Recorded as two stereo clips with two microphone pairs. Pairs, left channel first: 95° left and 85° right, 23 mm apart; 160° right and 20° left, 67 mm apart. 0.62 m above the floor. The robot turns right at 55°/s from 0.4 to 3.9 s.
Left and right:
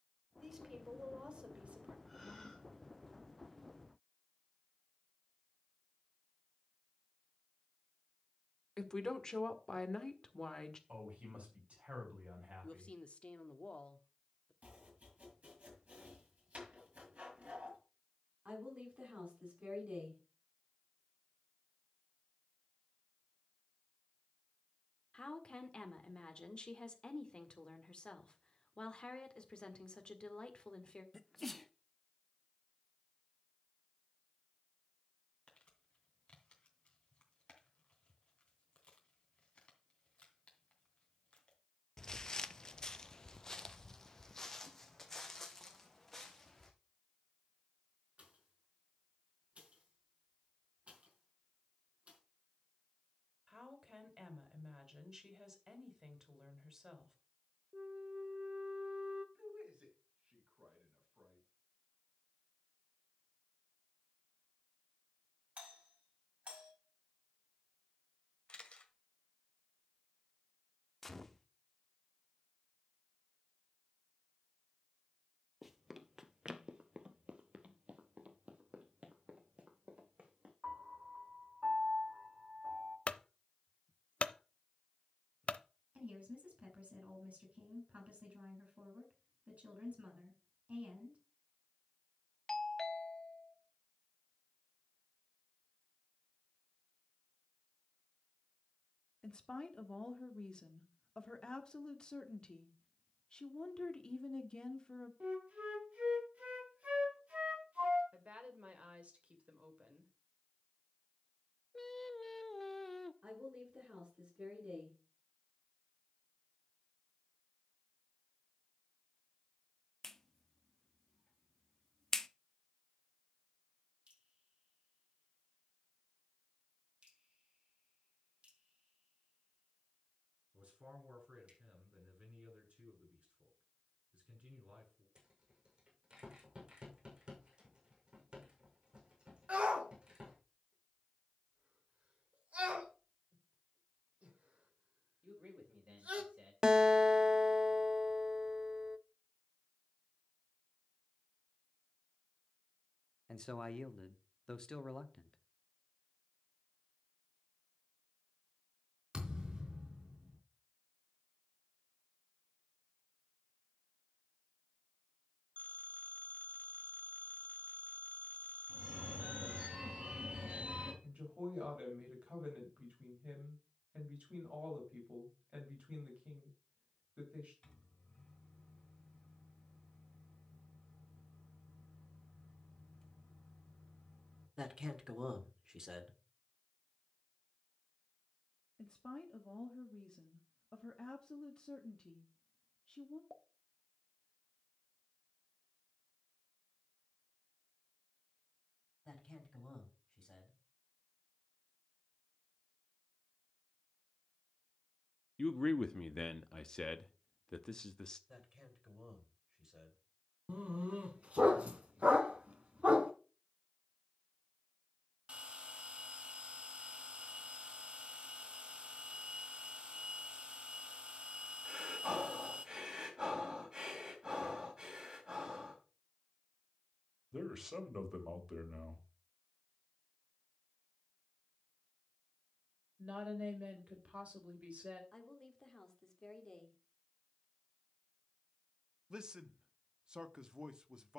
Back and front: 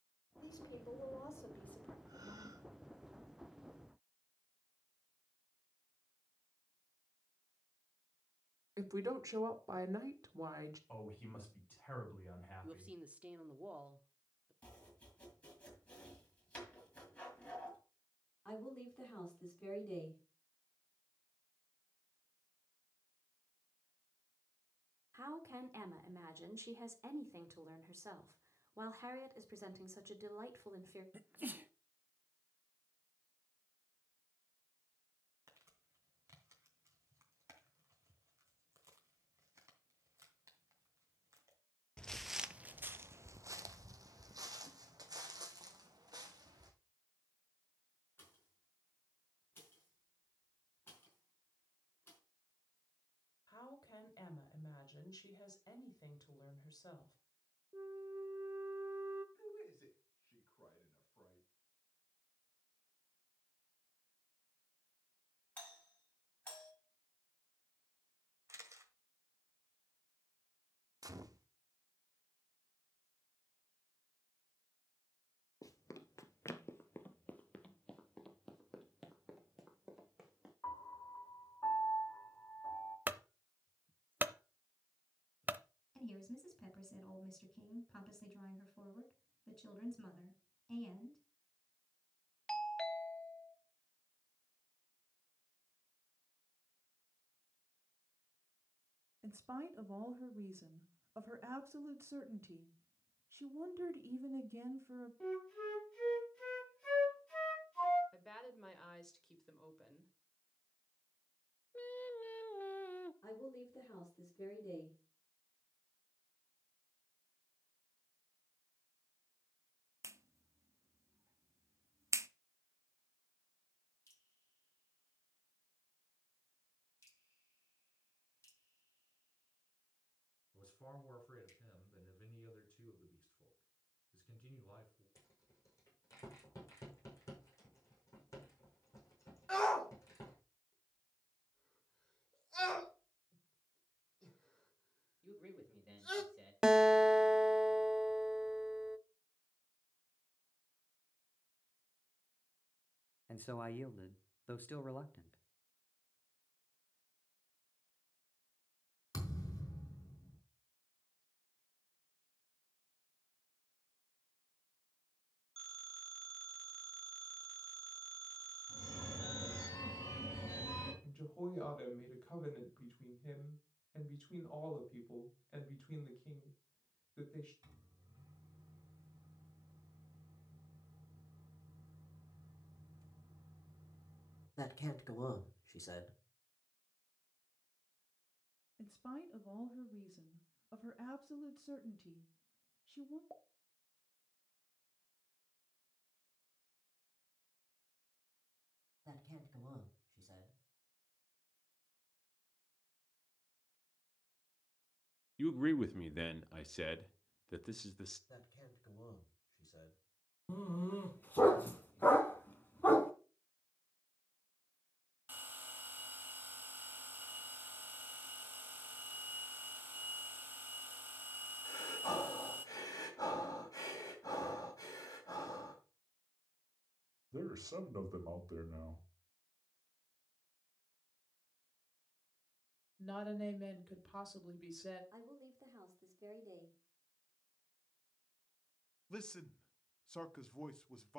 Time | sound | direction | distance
0.4 | a woman speaking | 165° right | 3.5 m
2.1 | a gasp | 5° left | 2.5 m
8.8 | a woman speaking | 40° left | 1.5 m
10.9 | a man speaking | 100° right | 3.5 m
12.6 | a woman speaking | 85° left | 1.1 m
14.6 | chopping | 95° right | 6.5 m
18.4 | a woman speaking | 95° right | 5 m
25.1 | a woman speaking | 55° left | 1.8 m
31.1 | a sneeze | 20° left | 0.8 m
35.5 | crumpling | 60° left | 2.5 m
42.0 | footsteps | 140° left | 0.6 m
48.2 | a pop | 105° right | 4.5 m
53.5 | a woman speaking | 150° right | 2.5 m
57.7 | a flute | 35° right | 1.0 m
59.4 | a man speaking | 110° right | 4.5 m
65.6 | a doorbell | 100° right | 6.5 m
68.5 | a camera shutter | 60° left | 1.6 m
71.0 | a gunshot | 20° left | 0.8 m
75.6 | running footsteps | 160° right | 1.0 m
80.6 | a piano | 110° right | 7 m
83.1 | a clunk | 75° left | 0.6 m
86.0 | a woman speaking | 80° right | 4.5 m
92.5 | a doorbell | 135° left | 1.0 m
99.2 | a woman speaking | 55° left | 1.5 m
105.2 | a flute | 90° right | 4 m
108.1 | a woman speaking | 80° right | 2.5 m
111.7 | singing | 170° left | 0.7 m
113.2 | a woman speaking | 115° right | 6.5 m
120.0 | a clap | 30° left | 0.6 m
124.1 | dripping | 115° right | 5.5 m
130.5 | a man speaking | 95° right | 7 m
135.2 | a rattle | 120° right | 6 m
139.5 | a shout | 85° right | 2.5 m
145.2 | a man speaking | 70° right | 2.5 m
146.6 | a guitar | 55° right | 0.7 m
153.3 | a man speaking | 145° left | 0.9 m
159.1 | a thud | 130° right | 3.5 m
165.6 | a phone ringing | 115° left | 1.8 m
168.7 | a phone ringing | 120° right | 4 m
171.0 | a woman speaking | 85° right | 4 m
177.6 | a microwave | 45° left | 3.5 m
184.6 | a man speaking | 135° right | 1.8 m
188.8 | a woman speaking | 110° left | 1.3 m
193.3 | a pop | 50° right | 1.0 m
199.1 | a man speaking | 40° left | 4 m
205.4 | a man speaking | 120° left | 0.7 m
208.3 | a man speaking | 145° right | 3 m
210.5 | a dog barking | 100° right | 1.6 m
215.3 | a bell | 45° right | 1.2 m
221.7 | breathing | 130° right | 3 m
227.3 | a man speaking | 10° right | 2 m
233.0 | a woman speaking | 70° right | 3 m
235.1 | a woman speaking | 40° left | 1.9 m
239.1 | a man speaking | 90° right | 0.9 m